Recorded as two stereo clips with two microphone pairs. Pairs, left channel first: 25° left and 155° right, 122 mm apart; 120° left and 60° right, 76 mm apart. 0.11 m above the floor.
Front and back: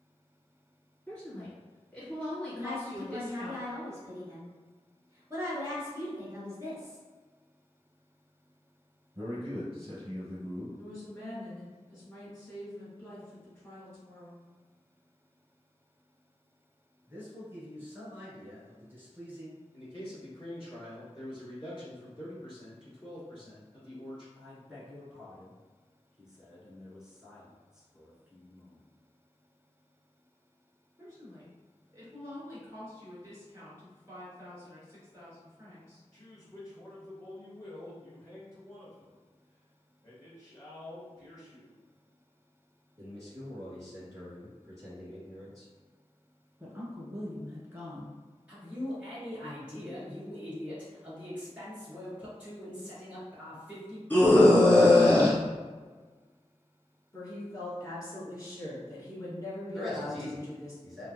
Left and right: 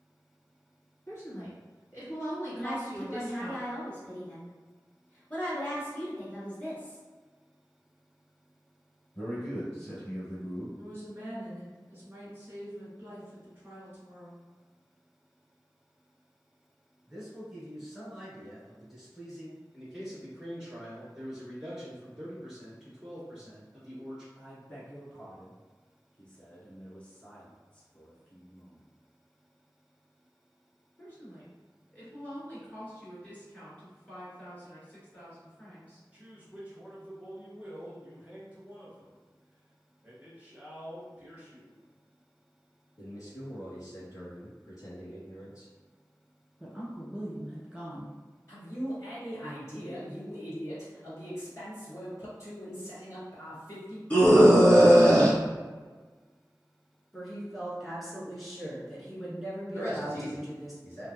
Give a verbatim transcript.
Certainly. It will only And I cost you a one discount. I always pity them. What I would ask you to think of is this. Very good, Setting of the Group. There was a man in it, as might save life at the trial tomorrow. This will give you some idea of the displeasing... In the case of the Crane trial, there was a reduction from thirty percent to twelve percent of the orchard. I beg your pardon, he said, and there was silence for a few moments. Certainly. It will only cost you a discount of five thousand or six thousand francs. Choose which horn of the bull you will, you hang to one of them, and it shall pierce you. Then Monsieur Roy said Durden, pretending ignorance. But Uncle William had gone. Have you any idea, you idiot, of the expense we're put to in setting up our fifty... For he felt absolutely sure that he would never be allowed to do this. He said.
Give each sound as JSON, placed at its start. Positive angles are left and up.
{"t": 1.1, "sound": "a woman speaking", "azimuth_deg": 100, "distance_m": 1.9}
{"t": 2.5, "sound": "a woman speaking", "azimuth_deg": 170, "distance_m": 1.6}
{"t": 9.2, "sound": "a man speaking", "azimuth_deg": 175, "distance_m": 1.7}
{"t": 10.8, "sound": "a woman speaking", "azimuth_deg": -20, "distance_m": 1.9}
{"t": 17.1, "sound": "a man speaking", "azimuth_deg": -130, "distance_m": 1.1}
{"t": 19.7, "sound": "a man speaking", "azimuth_deg": 15, "distance_m": 1.6}
{"t": 24.4, "sound": "a man speaking", "azimuth_deg": 135, "distance_m": 1.1}
{"t": 31.0, "sound": "a woman speaking", "azimuth_deg": 165, "distance_m": 1.6}
{"t": 36.1, "sound": "a man speaking", "azimuth_deg": -5, "distance_m": 1.4}
{"t": 43.0, "sound": "a man speaking", "azimuth_deg": 145, "distance_m": 1.9}
{"t": 46.6, "sound": "a woman speaking", "azimuth_deg": -120, "distance_m": 1.3}
{"t": 48.5, "sound": "a man speaking", "azimuth_deg": 130, "distance_m": 2.0}
{"t": 54.1, "sound": "a scream", "azimuth_deg": 80, "distance_m": 1.1}
{"t": 57.1, "sound": "a woman speaking", "azimuth_deg": 25, "distance_m": 1.3}
{"t": 59.7, "sound": "a man speaking", "azimuth_deg": 115, "distance_m": 1.5}